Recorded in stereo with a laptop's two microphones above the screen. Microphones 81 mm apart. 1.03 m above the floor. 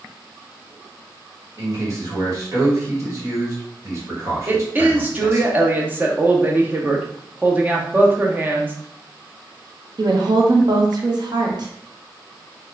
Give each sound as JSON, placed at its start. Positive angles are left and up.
{"t": 1.6, "sound": "a man speaking", "side_deg": -40, "distance_m": 1.4}
{"t": 4.5, "sound": "a woman speaking", "side_deg": -25, "distance_m": 0.6}
{"t": 10.0, "sound": "a woman speaking", "side_deg": -60, "distance_m": 0.7}